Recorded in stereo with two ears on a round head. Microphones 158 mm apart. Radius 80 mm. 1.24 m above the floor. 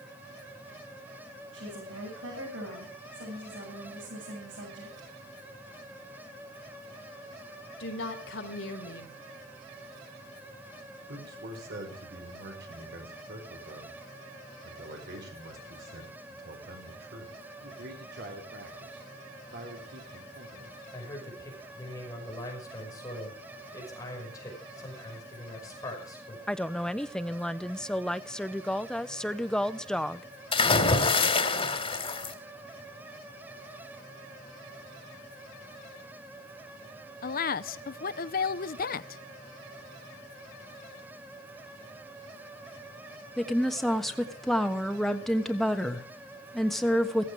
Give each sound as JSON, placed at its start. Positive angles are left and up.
{"t": 1.5, "sound": "a woman speaking", "side_deg": -85, "distance_m": 7.5}
{"t": 7.8, "sound": "a woman speaking", "side_deg": 75, "distance_m": 3.5}
{"t": 11.1, "sound": "a man speaking", "side_deg": -70, "distance_m": 5.5}
{"t": 17.6, "sound": "a man speaking", "side_deg": -70, "distance_m": 3.0}
{"t": 20.9, "sound": "a man speaking", "side_deg": 20, "distance_m": 6.0}
{"t": 26.5, "sound": "a woman speaking", "side_deg": 5, "distance_m": 0.6}
{"t": 30.5, "sound": "a splash", "side_deg": 30, "distance_m": 2.0}
{"t": 37.2, "sound": "a woman speaking", "side_deg": 50, "distance_m": 0.7}
{"t": 43.4, "sound": "a woman speaking", "side_deg": 0, "distance_m": 1.4}